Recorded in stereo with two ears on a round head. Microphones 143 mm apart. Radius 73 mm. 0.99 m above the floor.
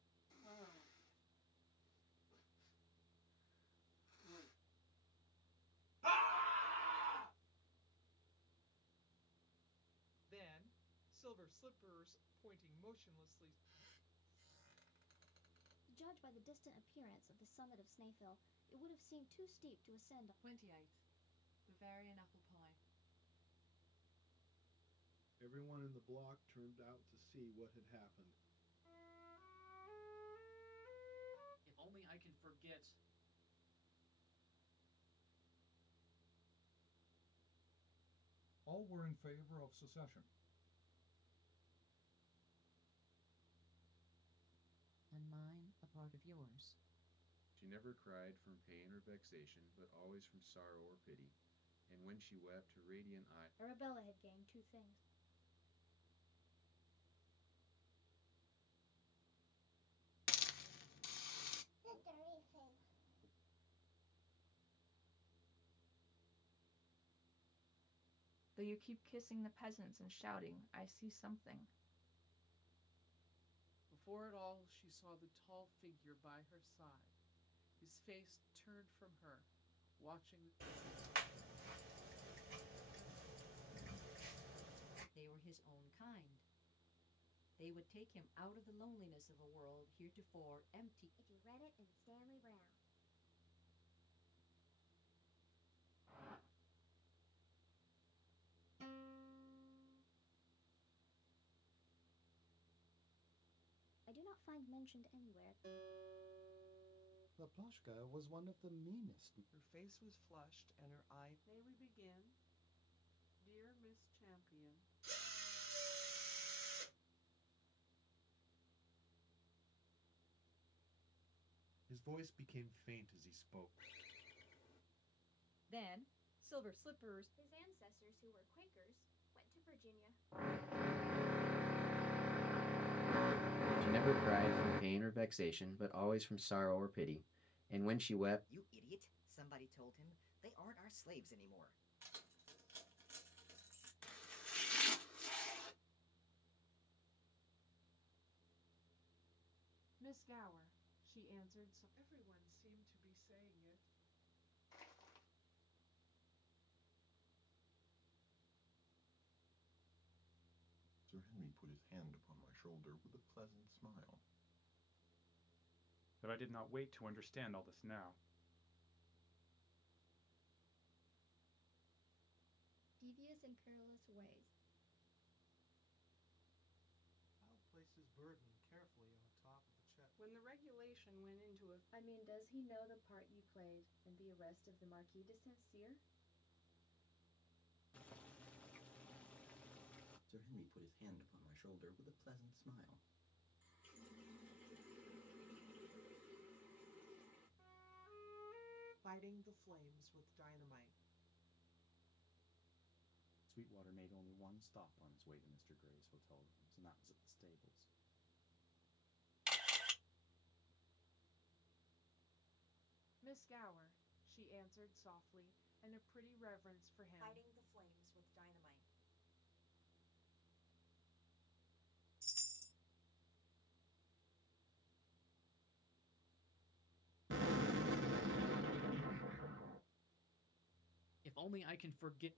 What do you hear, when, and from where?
0.3 s a cough: 25° left (ahead or behind), 1.2 m
6.0 s a scream: 45° right (ahead or behind), 1.4 m
10.3 s a woman speaking: 5° right (ahead or behind), 1.0 m
13.7 s a squeak: 75° right (ahead or behind), 1.4 m
15.9 s a woman speaking: 40° left (ahead or behind), 0.6 m
20.4 s a woman speaking: 50° right (ahead or behind), 1.1 m
25.4 s a man speaking: 50° right (ahead or behind), 0.7 m
28.9 s a flute: 10° left (ahead or behind), 0.7 m
31.7 s a man speaking: 55° right (ahead or behind), 1.5 m
38.7 s a man speaking: 70° left (ahead or behind), 0.7 m
45.1 s a woman speaking: 25° right (ahead or behind), 0.7 m
47.6 s a man speaking: 65° right (ahead or behind), 0.7 m
53.6 s a woman speaking: 40° left (ahead or behind), 0.9 m
60.3 s a hiss: 60° left (ahead or behind), 0.5 m
61.8 s a child speaking: 45° right (ahead or behind), 1.0 m
68.6 s a woman speaking: 5° right (ahead or behind), 0.7 m
73.9 s a woman speaking: centre (ahead or behind), 0.7 m
80.6 s ticking: 60° right (ahead or behind), 1.4 m
85.2 s a woman speaking: 50° left (ahead or behind), 0.9 m
91.2 s a woman speaking: 20° left (ahead or behind), 0.7 m
96.1 s a whoosh: 5° right (ahead or behind), 0.5 m
98.8 s a guitar: 40° right (ahead or behind), 1.0 m
104.1 s a woman speaking: 40° left (ahead or behind), 0.6 m
105.6 s a guitar: 55° right (ahead or behind), 1.1 m
107.4 s a man speaking: 30° right (ahead or behind), 0.5 m
109.5 s a woman speaking: 5° left (ahead or behind), 0.5 m
111.5 s a woman speaking: 15° left (ahead or behind), 1.0 m
115.0 s a drill: 70° right (ahead or behind), 1.3 m
121.9 s a man speaking: 50° right (ahead or behind), 0.6 m
123.8 s a bird: 30° left (ahead or behind), 1.0 m
125.7 s a woman speaking: 10° right (ahead or behind), 0.6 m
127.4 s a woman speaking: 15° left (ahead or behind), 1.0 m
130.3 s a drill: 10° right (ahead or behind), 0.7 m
133.8 s a man speaking: 5° right (ahead or behind), 0.6 m
138.5 s a man speaking: 55° left (ahead or behind), 0.7 m
142.0 s keys jangling: 15° right (ahead or behind), 0.7 m
144.0 s chopping: 5° left (ahead or behind), 1.0 m
150.0 s a woman speaking: 25° right (ahead or behind), 1.4 m
152.0 s a woman speaking: 60° right (ahead or behind), 1.4 m
154.7 s crushing: 25° left (ahead or behind), 1.1 m
161.1 s a man speaking: 15° right (ahead or behind), 1.1 m
166.2 s a man speaking: centre (ahead or behind), 0.6 m
173.0 s a woman speaking: 50° right (ahead or behind), 0.5 m
177.4 s a man speaking: 5° left (ahead or behind), 1.3 m
180.2 s a woman speaking: 5° right (ahead or behind), 1.1 m
181.9 s a woman speaking: 30° left (ahead or behind), 1.0 m
187.9 s boiling: 10° left (ahead or behind), 0.5 m
190.3 s a man speaking: 50° right (ahead or behind), 1.2 m
193.6 s a running tap: 10° right (ahead or behind), 0.9 m
197.6 s a flute: 15° right (ahead or behind), 0.9 m
199.0 s a woman speaking: 60° right (ahead or behind), 1.4 m
203.5 s a man speaking: 30° left (ahead or behind), 0.5 m
209.5 s a camera shutter: 5° right (ahead or behind), 1.1 m
213.2 s a woman speaking: 20° left (ahead or behind), 0.7 m
217.2 s a woman speaking: 50° right (ahead or behind), 1.4 m
222.2 s a chime: 15° right (ahead or behind), 0.5 m
227.3 s an explosion: 70° right (ahead or behind), 0.9 m
231.2 s a man speaking: 50° left (ahead or behind), 0.5 m